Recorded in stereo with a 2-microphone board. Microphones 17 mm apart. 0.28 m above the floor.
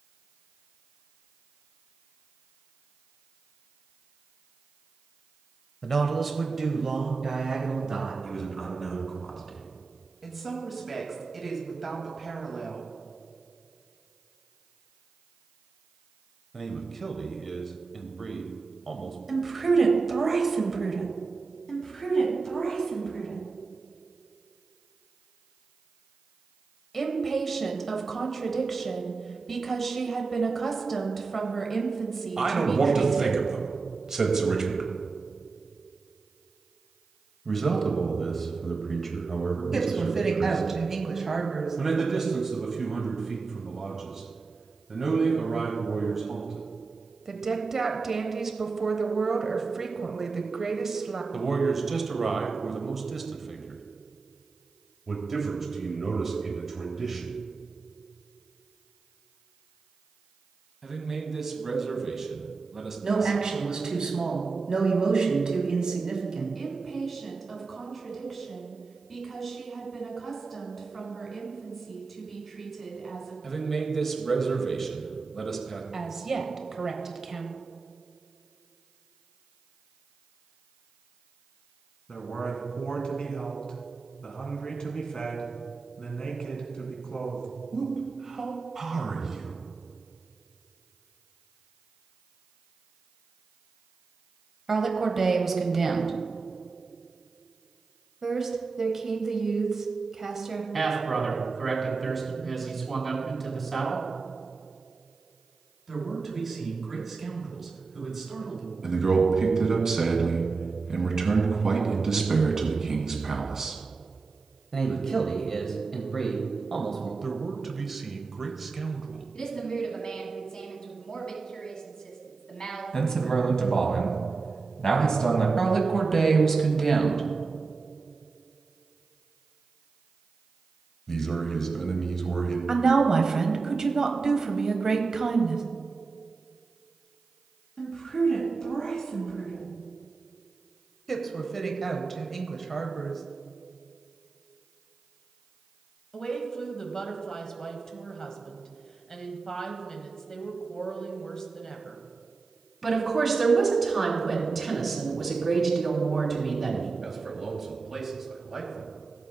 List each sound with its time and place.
5.8 s a man speaking: 25° left (ahead or behind), 1.0 m; by 8.1 s 45° right (ahead or behind), 2.5 m
8.2 s a man speaking: 15° left (ahead or behind), 3.5 m
10.2 s a woman speaking: 10° right (ahead or behind), 1.6 m
16.5 s a man speaking: 10° left (ahead or behind), 0.9 m
19.3 s a woman speaking: 5° right (ahead or behind), 1.3 m
21.7 s a woman speaking: 35° left (ahead or behind), 2.5 m
26.9 s a woman speaking: 15° left (ahead or behind), 1.2 m
32.4 s a man speaking: 30° right (ahead or behind), 1.5 m
37.5 s a man speaking: 10° left (ahead or behind), 1.3 m
39.7 s a woman speaking: 20° right (ahead or behind), 1.6 m
41.8 s a man speaking: 10° right (ahead or behind), 1.3 m
47.2 s a woman speaking: 25° right (ahead or behind), 0.9 m
51.3 s a man speaking: 10° right (ahead or behind), 1.1 m
55.1 s a man speaking: 10° right (ahead or behind), 1.6 m
60.8 s a man speaking: 15° right (ahead or behind), 1.6 m
63.0 s a man speaking: 55° right (ahead or behind), 2 m
66.5 s a woman speaking: 10° left (ahead or behind), 3.5 m
73.4 s a man speaking: 15° left (ahead or behind), 1.3 m
75.9 s a woman speaking: 20° right (ahead or behind), 1.1 m
82.1 s a man speaking: 65° left (ahead or behind), 2 m
87.7 s a man speaking: 25° right (ahead or behind), 1.2 m
94.7 s a woman speaking: 10° right (ahead or behind), 1.2 m
98.2 s a woman speaking: 20° right (ahead or behind), 1.1 m
100.7 s a man speaking: centre (ahead or behind), 2.5 m
105.9 s a man speaking: 5° right (ahead or behind), 3.5 m
108.8 s a man speaking: 30° right (ahead or behind), 2 m
114.7 s a man speaking: 25° left (ahead or behind), 1.1 m
117.2 s a man speaking: 5° right (ahead or behind), 1.0 m
119.3 s a woman speaking: 50° left (ahead or behind), 2.5 m
122.9 s a man speaking: 50° left (ahead or behind), 1.7 m
125.6 s a woman speaking: 25° left (ahead or behind), 1.5 m
131.1 s a man speaking: 25° left (ahead or behind), 1.1 m
132.7 s a woman speaking: 35° right (ahead or behind), 1.1 m
137.8 s a woman speaking: 45° left (ahead or behind), 2.5 m
141.1 s a woman speaking: 10° left (ahead or behind), 1.0 m
146.1 s a woman speaking: 35° left (ahead or behind), 1.4 m
152.8 s a woman speaking: centre (ahead or behind), 3 m
157.0 s a man speaking: 10° right (ahead or behind), 1.8 m